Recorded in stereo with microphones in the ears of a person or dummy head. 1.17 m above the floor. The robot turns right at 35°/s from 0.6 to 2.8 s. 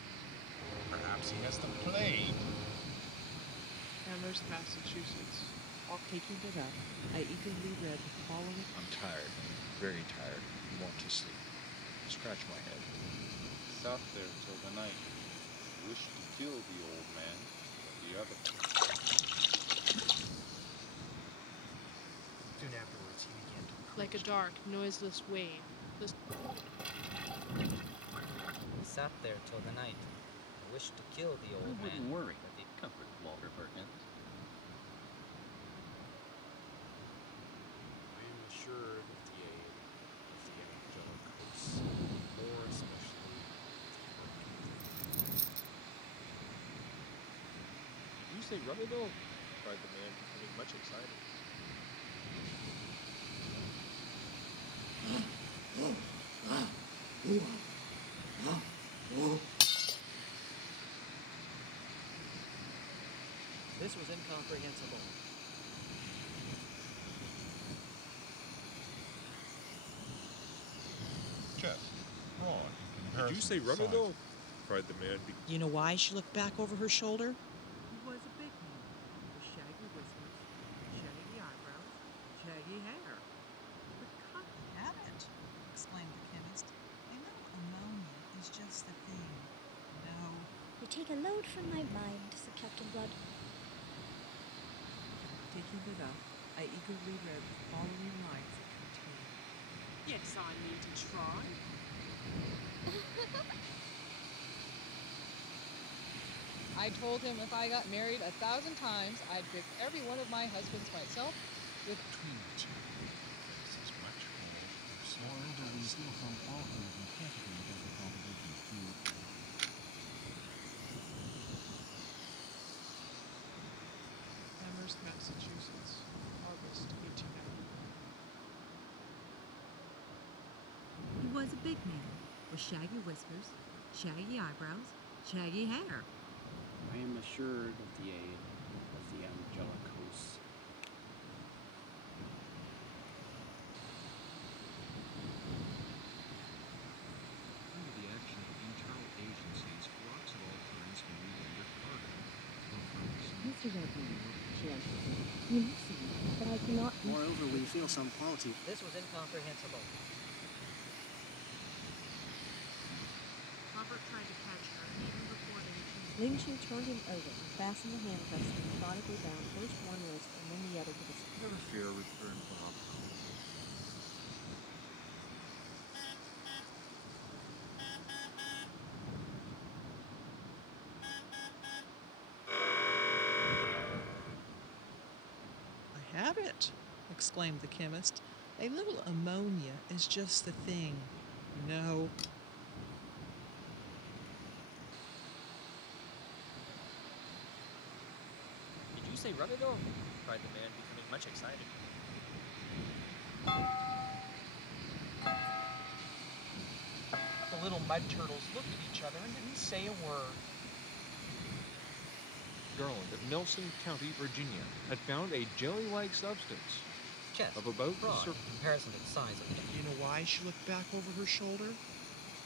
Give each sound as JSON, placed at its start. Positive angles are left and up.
{"t": 0.9, "sound": "a man speaking", "azimuth_deg": -80}
{"t": 4.0, "sound": "a woman speaking", "side_deg": -5}
{"t": 6.1, "sound": "a woman speaking", "side_deg": -30}
{"t": 8.7, "sound": "a man speaking", "side_deg": 5}
{"t": 13.6, "sound": "a man speaking", "side_deg": -20}
{"t": 18.4, "sound": "a splash", "side_deg": 55}
{"t": 22.6, "sound": "a man speaking", "side_deg": 10}
{"t": 24.0, "sound": "a woman speaking", "side_deg": 55}
{"t": 26.2, "sound": "a toilet flushing", "side_deg": -5}
{"t": 28.8, "sound": "a man speaking", "side_deg": 60}
{"t": 31.6, "sound": "a man speaking", "side_deg": 25}
{"t": 38.1, "sound": "a man speaking", "side_deg": 85}
{"t": 44.8, "sound": "a dropped coin", "side_deg": -20}
{"t": 48.2, "sound": "a man speaking", "side_deg": 25}
{"t": 55.0, "sound": "a shout", "side_deg": -70}
{"t": 59.6, "sound": "dishes clattering", "side_deg": 25}
{"t": 63.8, "sound": "a man speaking", "side_deg": -45}
{"t": 71.6, "sound": "a man speaking", "side_deg": -60}
{"t": 73.2, "sound": "a man speaking", "side_deg": 50}
{"t": 75.5, "sound": "a man speaking", "side_deg": 35}
{"t": 77.9, "sound": "a woman speaking", "side_deg": -15}
{"t": 84.5, "sound": "a woman speaking", "side_deg": 65}
{"t": 90.8, "sound": "a woman speaking", "side_deg": -40}
{"t": 95.5, "sound": "a woman speaking", "side_deg": -60}
{"t": 100.1, "sound": "a woman speaking", "side_deg": 80}
{"t": 102.9, "sound": "a giggle", "side_deg": -90}
{"t": 106.8, "sound": "a woman speaking", "side_deg": 30}
{"t": 112.1, "sound": "a man speaking", "side_deg": -85}
{"t": 115.2, "sound": "a man speaking", "side_deg": 25}
{"t": 119.0, "sound": "a camera shutter", "side_deg": -65}
{"t": 124.6, "sound": "a woman speaking", "side_deg": -60}
{"t": 131.2, "sound": "a woman speaking", "side_deg": -85}
{"t": 136.9, "sound": "a man speaking", "side_deg": -55}
{"t": 140.8, "sound": "a finger snap", "side_deg": 35}
{"t": 147.7, "sound": "a man speaking", "side_deg": -40}
{"t": 153.4, "sound": "a woman speaking", "side_deg": -15}
{"t": 157.0, "sound": "a man speaking", "side_deg": 90}
{"t": 158.6, "sound": "a man speaking", "side_deg": 0}
{"t": 163.7, "sound": "a woman speaking", "side_deg": 75}
{"t": 166.2, "sound": "a woman speaking", "side_deg": 30}
{"t": 171.4, "sound": "a man speaking", "side_deg": -70}
{"t": 175.9, "sound": "a car horn", "side_deg": 75}
{"t": 182.5, "sound": "a car horn", "side_deg": 15}
{"t": 185.9, "sound": "a woman speaking", "side_deg": -40}
{"t": 192.2, "sound": "a camera shutter", "side_deg": 70}
{"t": 199.0, "sound": "a man speaking", "side_deg": 80}
{"t": 203.5, "sound": "a clunk", "side_deg": 30}
{"t": 207.5, "sound": "a woman speaking", "side_deg": -5}
{"t": 212.8, "sound": "a man speaking", "side_deg": 10}
{"t": 217.3, "sound": "a man speaking", "side_deg": -70}
{"t": 219.7, "sound": "a man speaking", "side_deg": -55}